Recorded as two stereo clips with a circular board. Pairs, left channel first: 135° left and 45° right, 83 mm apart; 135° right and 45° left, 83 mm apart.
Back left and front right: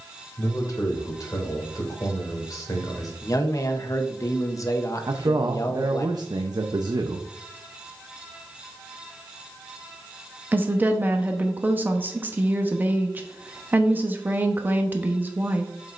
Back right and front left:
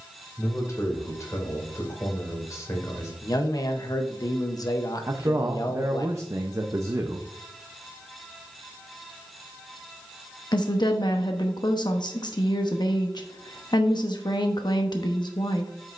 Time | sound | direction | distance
0.4 | a man speaking | 175° left | 2 m
3.2 | a man speaking | 175° right | 0.8 m
5.1 | a man speaking | 5° right | 0.7 m
10.5 | a woman speaking | 110° right | 0.9 m